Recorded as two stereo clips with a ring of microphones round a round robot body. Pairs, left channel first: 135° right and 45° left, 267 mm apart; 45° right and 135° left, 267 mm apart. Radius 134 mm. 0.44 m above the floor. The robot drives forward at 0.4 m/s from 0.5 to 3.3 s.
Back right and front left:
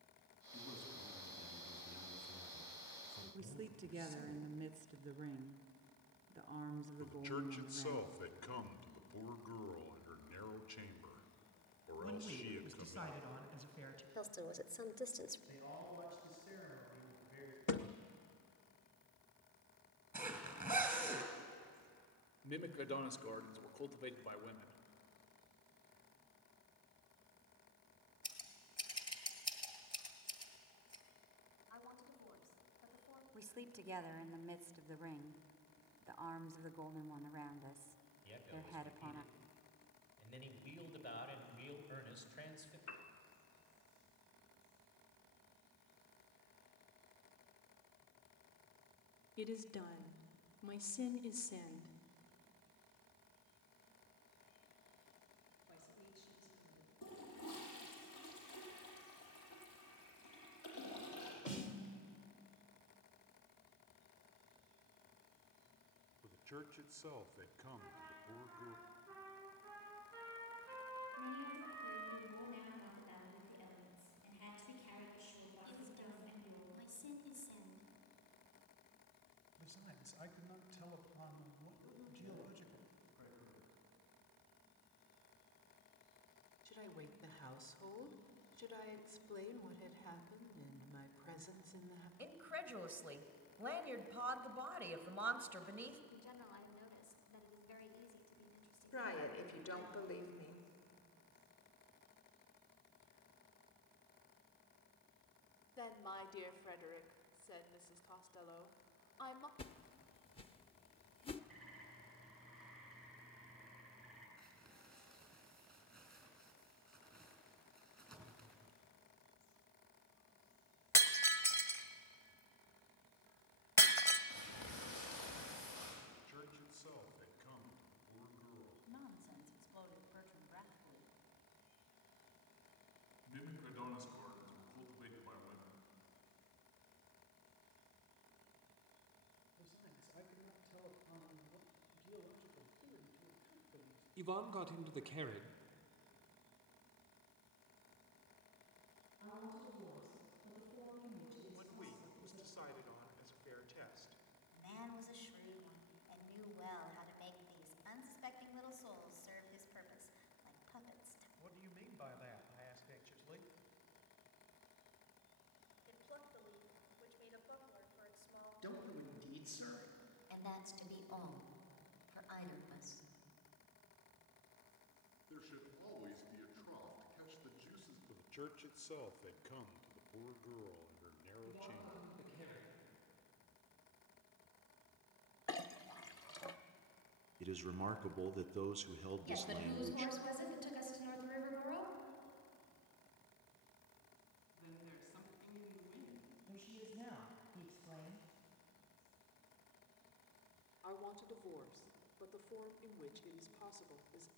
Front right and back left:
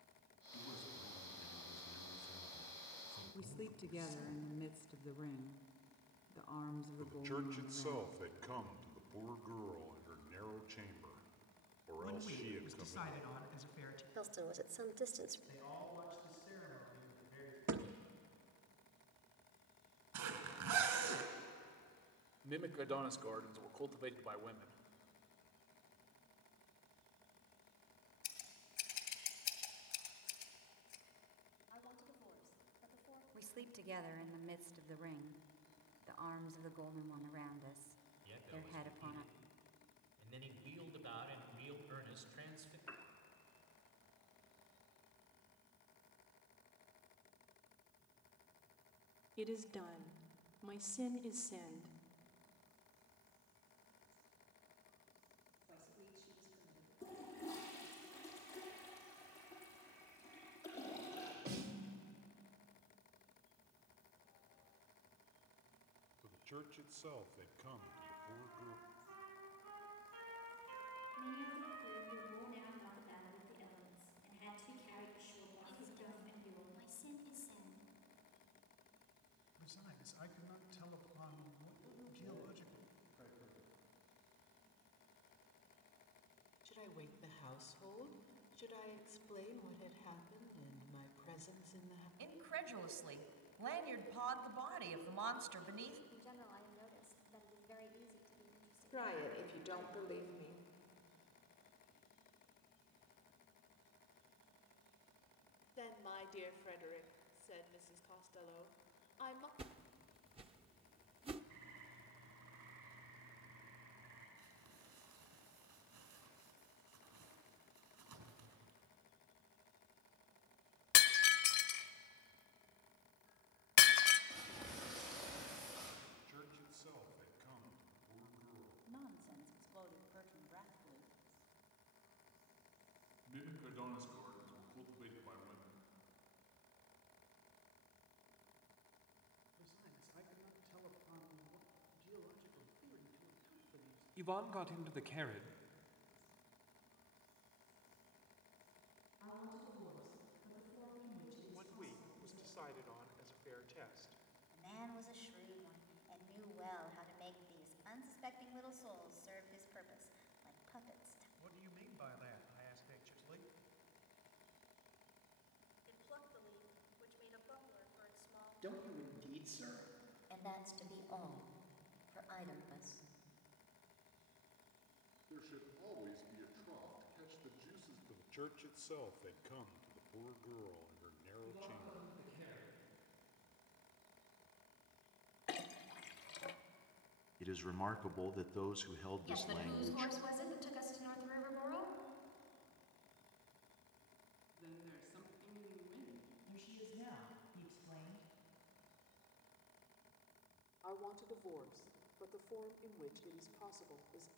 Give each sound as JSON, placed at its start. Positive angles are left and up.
{"t": 0.5, "sound": "a man speaking", "azimuth_deg": -65, "distance_m": 3.5}
{"t": 3.3, "sound": "a woman speaking", "azimuth_deg": 5, "distance_m": 0.9}
{"t": 7.0, "sound": "a man speaking", "azimuth_deg": -150, "distance_m": 1.4}
{"t": 12.0, "sound": "a man speaking", "azimuth_deg": -50, "distance_m": 2.0}
{"t": 14.2, "sound": "a woman speaking", "azimuth_deg": 155, "distance_m": 1.0}
{"t": 15.5, "sound": "a man speaking", "azimuth_deg": -80, "distance_m": 3.0}
{"t": 17.7, "sound": "a thud", "azimuth_deg": 180, "distance_m": 1.0}
{"t": 20.1, "sound": "a zipper", "azimuth_deg": 130, "distance_m": 2.5}
{"t": 22.4, "sound": "a man speaking", "azimuth_deg": -170, "distance_m": 1.2}
{"t": 28.2, "sound": "scissors", "azimuth_deg": -65, "distance_m": 2.5}
{"t": 31.7, "sound": "a woman speaking", "azimuth_deg": -110, "distance_m": 2.5}
{"t": 33.3, "sound": "a woman speaking", "azimuth_deg": 120, "distance_m": 0.8}
{"t": 38.2, "sound": "a man speaking", "azimuth_deg": 165, "distance_m": 2.5}
{"t": 42.9, "sound": "a piano", "azimuth_deg": -130, "distance_m": 2.0}
{"t": 49.4, "sound": "a woman speaking", "azimuth_deg": -140, "distance_m": 0.8}
{"t": 55.6, "sound": "a woman speaking", "azimuth_deg": -165, "distance_m": 8.0}
{"t": 57.0, "sound": "a toilet flushing", "azimuth_deg": -125, "distance_m": 5.5}
{"t": 61.5, "sound": "a snare drum", "azimuth_deg": 175, "distance_m": 1.9}
{"t": 66.2, "sound": "a man speaking", "azimuth_deg": 110, "distance_m": 0.7}
{"t": 67.8, "sound": "a trumpet", "azimuth_deg": 125, "distance_m": 6.0}
{"t": 71.2, "sound": "a woman speaking", "azimuth_deg": -105, "distance_m": 8.0}
{"t": 75.7, "sound": "a woman speaking", "azimuth_deg": -90, "distance_m": 3.0}
{"t": 79.6, "sound": "a man speaking", "azimuth_deg": -70, "distance_m": 2.0}
{"t": 81.8, "sound": "a man speaking", "azimuth_deg": -130, "distance_m": 3.0}
{"t": 86.7, "sound": "a woman speaking", "azimuth_deg": -70, "distance_m": 1.3}
{"t": 92.2, "sound": "a woman speaking", "azimuth_deg": 130, "distance_m": 1.7}
{"t": 96.1, "sound": "a woman speaking", "azimuth_deg": -125, "distance_m": 1.8}
{"t": 98.9, "sound": "a woman speaking", "azimuth_deg": -110, "distance_m": 1.7}
{"t": 105.8, "sound": "a woman speaking", "azimuth_deg": -75, "distance_m": 1.0}
{"t": 109.6, "sound": "a whoosh", "azimuth_deg": 180, "distance_m": 0.6}
{"t": 111.5, "sound": "a bird", "azimuth_deg": 135, "distance_m": 7.0}
{"t": 114.4, "sound": "crumpling", "azimuth_deg": 135, "distance_m": 4.0}
{"t": 120.9, "sound": "breaking glass", "azimuth_deg": -55, "distance_m": 0.9}
{"t": 124.3, "sound": "crumpling", "azimuth_deg": -135, "distance_m": 9.0}
{"t": 126.0, "sound": "a man speaking", "azimuth_deg": 180, "distance_m": 2.5}
{"t": 128.9, "sound": "a woman speaking", "azimuth_deg": -150, "distance_m": 2.0}
{"t": 133.3, "sound": "a man speaking", "azimuth_deg": -160, "distance_m": 3.5}
{"t": 139.6, "sound": "a man speaking", "azimuth_deg": 165, "distance_m": 1.5}
{"t": 144.2, "sound": "a man speaking", "azimuth_deg": 60, "distance_m": 0.7}
{"t": 149.2, "sound": "a woman speaking", "azimuth_deg": -70, "distance_m": 6.0}
{"t": 151.5, "sound": "a man speaking", "azimuth_deg": -130, "distance_m": 1.9}
{"t": 154.5, "sound": "a woman speaking", "azimuth_deg": -140, "distance_m": 2.5}
{"t": 161.4, "sound": "a man speaking", "azimuth_deg": 145, "distance_m": 2.5}
{"t": 165.9, "sound": "a woman speaking", "azimuth_deg": -85, "distance_m": 2.0}
{"t": 168.6, "sound": "a man speaking", "azimuth_deg": -160, "distance_m": 5.0}
{"t": 170.3, "sound": "a woman speaking", "azimuth_deg": -125, "distance_m": 2.5}
{"t": 175.3, "sound": "a man speaking", "azimuth_deg": -170, "distance_m": 4.0}
{"t": 178.1, "sound": "a man speaking", "azimuth_deg": -85, "distance_m": 0.9}
{"t": 181.4, "sound": "a man speaking", "azimuth_deg": 170, "distance_m": 9.5}
{"t": 185.5, "sound": "a clink", "azimuth_deg": -65, "distance_m": 0.8}
{"t": 187.4, "sound": "a man speaking", "azimuth_deg": 35, "distance_m": 0.7}
{"t": 189.3, "sound": "a woman speaking", "azimuth_deg": -80, "distance_m": 4.0}
{"t": 194.6, "sound": "a woman speaking", "azimuth_deg": -155, "distance_m": 4.0}
{"t": 196.5, "sound": "a man speaking", "azimuth_deg": -50, "distance_m": 3.5}
{"t": 200.8, "sound": "a woman speaking", "azimuth_deg": -120, "distance_m": 1.3}